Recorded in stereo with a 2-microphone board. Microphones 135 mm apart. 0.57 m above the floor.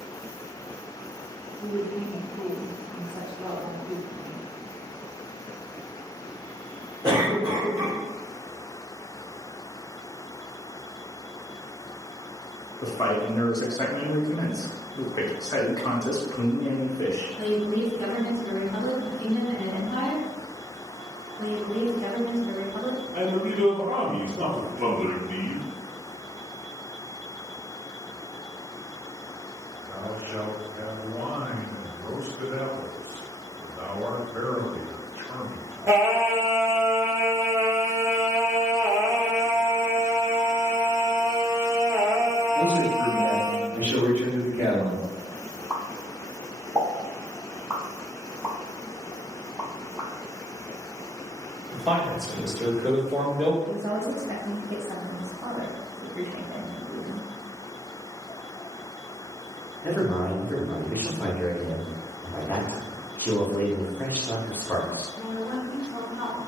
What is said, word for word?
We would dream of peace and such love and beauty. The fight and nervous excitement recommenced, with quick, excited contest between the enemy fish. Will you believe the governments of a republic, a kingdom, and an empire? Will you believe the governments of a republic? And the leader of armies, not a plundering need. Thou shalt have wine and roasted apples, for thou art verily a charming. Ah! We shall return to the cattle. Compliance Minister could have formed no. He was always expecting to get some of his father. Never mind, never mind. We shall find her again. By that, she will have laid a fresh stock of sparks.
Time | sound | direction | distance
1.6 | a woman speaking | 10° right (ahead or behind) | 1.2 m
7.0 | a cough | 30° right (ahead or behind) | 1.2 m
12.8 | a man speaking | 30° left (ahead or behind) | 0.6 m
17.4 | a woman speaking | 15° left (ahead or behind) | 1.5 m
21.4 | a woman speaking | 25° right (ahead or behind) | 1.6 m
23.1 | a man speaking | 40° right (ahead or behind) | 0.8 m
29.9 | a man speaking | 20° right (ahead or behind) | 1.6 m
35.9 | singing | 25° right (ahead or behind) | 0.6 m
42.5 | a man speaking | 15° left (ahead or behind) | 1.4 m
45.7 | a pop | 5° right (ahead or behind) | 0.6 m
51.7 | a man speaking | centre (ahead or behind) | 1.4 m
53.7 | a woman speaking | 20° right (ahead or behind) | 0.7 m
59.8 | a man speaking | 15° left (ahead or behind) | 0.8 m
65.2 | a woman speaking | 10° right (ahead or behind) | 1.8 m